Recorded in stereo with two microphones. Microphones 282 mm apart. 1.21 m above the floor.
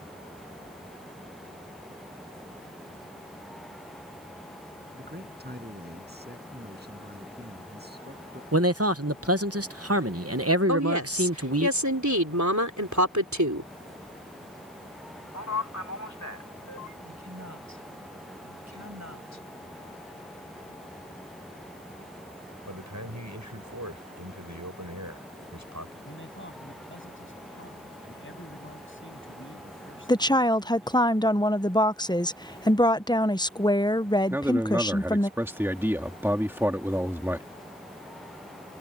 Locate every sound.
4.9 s a man speaking: 35° right (ahead or behind)
8.5 s a man speaking: 55° right (ahead or behind)
10.7 s a woman speaking: 85° right
15.3 s a man speaking: 85° left
17.1 s a woman speaking: 70° right (ahead or behind)
22.7 s a man speaking: 85° right
26.0 s a man speaking: 45° left (ahead or behind)
30.1 s a woman speaking: 15° left (ahead or behind)
34.3 s a man speaking: 10° right (ahead or behind)